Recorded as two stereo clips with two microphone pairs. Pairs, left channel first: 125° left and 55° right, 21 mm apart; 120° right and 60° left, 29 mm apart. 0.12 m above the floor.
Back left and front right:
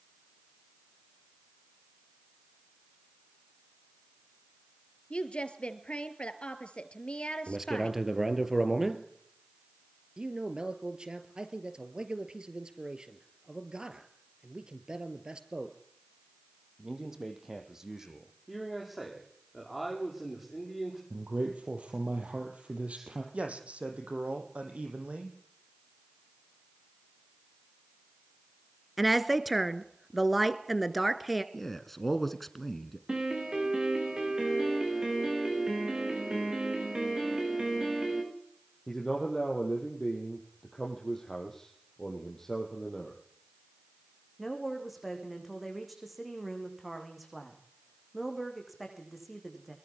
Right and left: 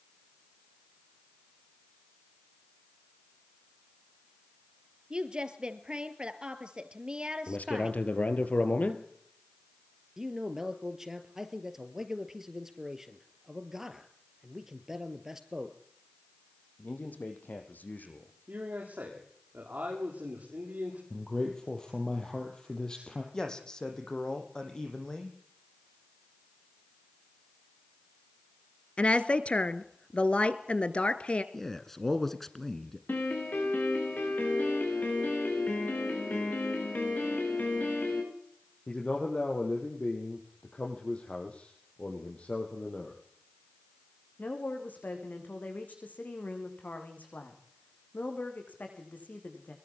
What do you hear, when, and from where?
5.1 s a woman speaking: 110° left, 3 m
7.5 s a man speaking: 130° right, 3.5 m
10.2 s a man speaking: 15° right, 3 m
16.8 s a man speaking: 120° right, 5 m
18.5 s a man speaking: 35° left, 9.5 m
21.1 s a man speaking: 60° right, 4 m
23.3 s a man speaking: 55° right, 5.5 m
29.0 s a woman speaking: 145° right, 1.8 m
31.5 s a man speaking: 175° right, 1.7 m
33.1 s a piano: 110° right, 9.5 m
38.9 s a man speaking: 165° right, 5 m
44.4 s a woman speaking: 145° right, 7 m